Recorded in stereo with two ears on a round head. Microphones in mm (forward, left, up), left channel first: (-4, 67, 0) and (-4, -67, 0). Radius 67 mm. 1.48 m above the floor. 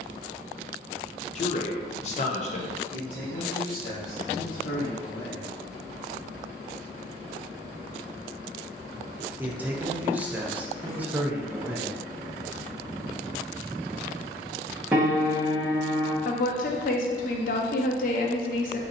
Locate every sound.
1.4 s a man speaking: 50° left (ahead or behind), 0.5 m
2.9 s a man speaking: 75° left (ahead or behind), 1.3 m
9.4 s a man speaking: 10° right (ahead or behind), 0.6 m
14.9 s a piano: 10° right (ahead or behind), 1.0 m
16.2 s a woman speaking: 65° left (ahead or behind), 0.6 m